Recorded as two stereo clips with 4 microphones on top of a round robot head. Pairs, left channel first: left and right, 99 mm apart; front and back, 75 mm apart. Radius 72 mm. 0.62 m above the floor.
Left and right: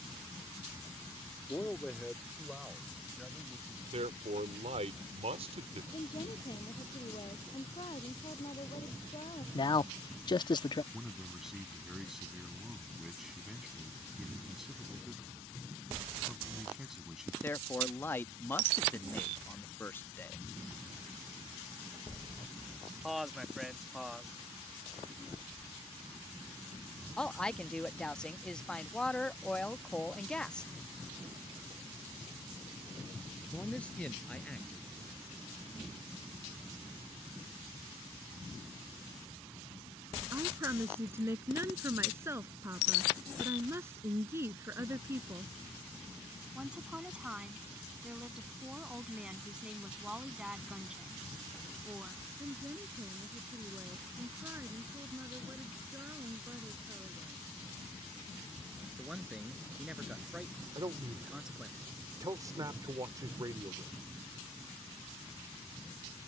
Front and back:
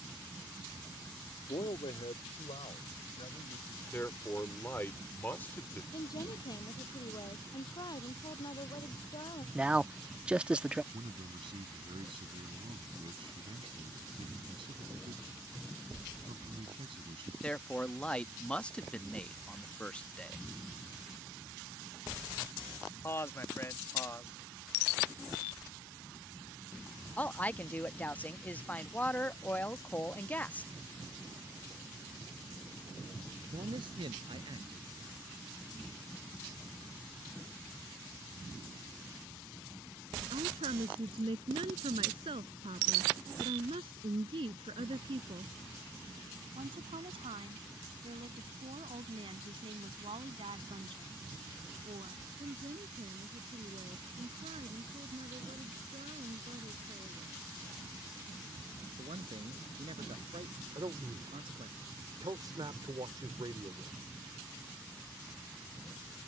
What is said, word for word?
Moreover had two owls, therefore light must have been. Then Jenny came with her pretty ways and cried and told Mother what had been. Now, just as the tra- One of them received a very severe wound, which eventually gave him considerable difficulty. From the effects of which he... Therefore light must have been made on the first day. Pause, my friend, pause. All I can do at dowsing is find water, oil, coal, and gas. On this hint, I acted. I promise you to make none for myself, Papa, but I must indeed for other people. Once upon a time, there lived a poor old man whose name was Wally Dad Bunchen. Or, when Jenny came with her pretty ways and cried and told Mother what a darling buttercup was. For one thing, he never got frightened. I don't mean that. Consequently. Tell Snap to watch his radio range.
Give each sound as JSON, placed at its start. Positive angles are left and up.
{"t": 1.5, "sound": "a man speaking", "azimuth_deg": 20}
{"t": 3.9, "sound": "a man speaking", "azimuth_deg": -70}
{"t": 5.9, "sound": "a woman speaking", "azimuth_deg": 35}
{"t": 9.6, "sound": "a man speaking", "azimuth_deg": 105}
{"t": 10.9, "sound": "a man speaking", "azimuth_deg": -175}
{"t": 17.4, "sound": "a man speaking", "azimuth_deg": 55}
{"t": 23.0, "sound": "a man speaking", "azimuth_deg": 0}
{"t": 27.2, "sound": "a woman speaking", "azimuth_deg": 20}
{"t": 33.4, "sound": "a man speaking", "azimuth_deg": 170}
{"t": 40.3, "sound": "a woman speaking", "azimuth_deg": -155}
{"t": 46.5, "sound": "a woman speaking", "azimuth_deg": -170}
{"t": 52.4, "sound": "a woman speaking", "azimuth_deg": -160}
{"t": 59.0, "sound": "a man speaking", "azimuth_deg": -175}
{"t": 60.8, "sound": "a man speaking", "azimuth_deg": -140}